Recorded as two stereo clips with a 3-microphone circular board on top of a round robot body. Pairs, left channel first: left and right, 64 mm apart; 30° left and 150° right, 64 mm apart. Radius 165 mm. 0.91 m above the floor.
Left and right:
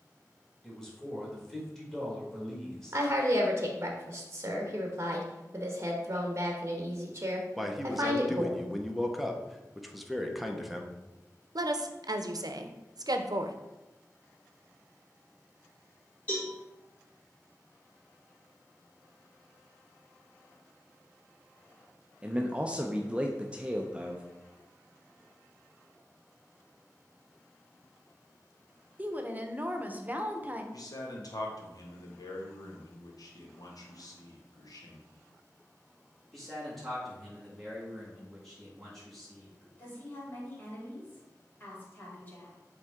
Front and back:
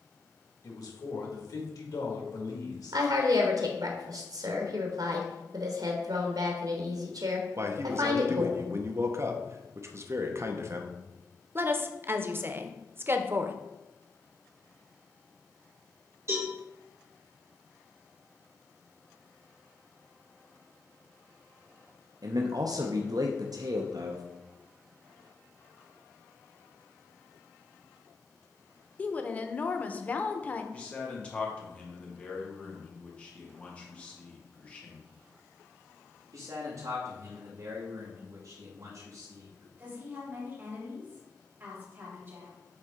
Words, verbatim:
It was for the fifty dollar valise. I hardly ever take breakfast, sir, he replied, with his head thrown back in an easy chair. Why, he I was outdoing you when you woke up, which was very kind of him. Let us, as you say, scud forward. En men also read the tale of what an enormous valentine. She sat and talked to him in the very room in which she had once received Gershon. She sat and talked to him in the very room in which she had once received. Does he have many enemies? Asked Happy Jack.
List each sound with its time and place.
0.6 s a man speaking: 5° left, 1.8 m
2.9 s a woman speaking: 140° right, 1.1 m
7.6 s a man speaking: straight behind, 1.0 m
11.6 s a woman speaking: 95° right, 0.7 m
16.3 s a cowbell: 160° left, 3 m
22.2 s a man speaking: 160° right, 0.6 m
29.0 s a woman speaking: 30° right, 0.9 m
30.7 s a man speaking: 100° left, 1.7 m
36.3 s a man speaking: 175° left, 2 m
39.8 s a woman speaking: 150° left, 3.5 m